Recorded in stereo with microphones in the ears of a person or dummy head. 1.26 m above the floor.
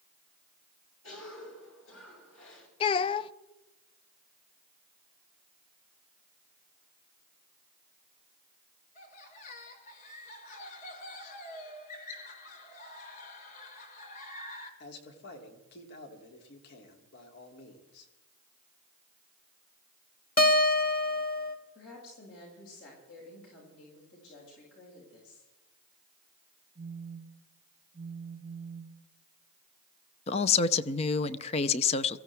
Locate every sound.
1.0 s a cough: 80° left, 9 m
2.8 s a child speaking: 25° left (ahead or behind), 0.6 m
8.9 s laughter: 40° left (ahead or behind), 6 m
14.8 s a man speaking: 55° left (ahead or behind), 3 m
20.4 s a guitar: 55° left (ahead or behind), 1.6 m
21.8 s a woman speaking: 75° left (ahead or behind), 7.5 m
26.8 s a phone buzzing: 50° right (ahead or behind), 1.7 m
30.3 s a woman speaking: 30° left (ahead or behind), 0.7 m